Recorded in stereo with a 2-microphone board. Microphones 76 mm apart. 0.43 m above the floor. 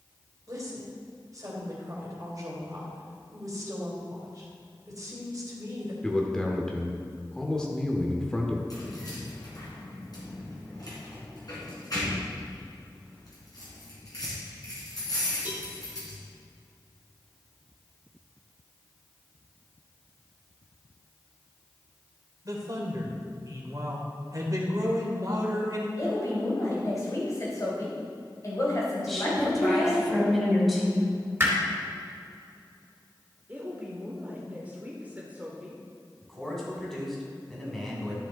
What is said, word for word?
"Listen," suddenly cried Enjolras, who was still on watch. "It seems to me that—" He looked down at him, almost kneeling in front of him. The thunder, meanwhile, had been growing louder and... "It will be moonlight next week," said Sophie, "and we'll have some delightful drives for a minute or two." "It will be moonlight next week," said Sophie. Chords were produced, and the man who had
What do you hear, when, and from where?
0.5 s a woman speaking: 45° right (ahead or behind), 2.5 m
6.0 s a man speaking: 10° left (ahead or behind), 1.1 m
8.7 s keys jangling: 50° left (ahead or behind), 3 m
15.4 s a cowbell: 20° right (ahead or behind), 1.2 m
22.4 s a man speaking: 45° right (ahead or behind), 1.8 m
26.0 s a woman speaking: 40° left (ahead or behind), 2.5 m
29.1 s a woman speaking: centre (ahead or behind), 2.5 m
31.4 s hammering: 25° right (ahead or behind), 2.5 m
33.5 s a woman speaking: 20° right (ahead or behind), 1.2 m
36.2 s a man speaking: 5° left (ahead or behind), 2.5 m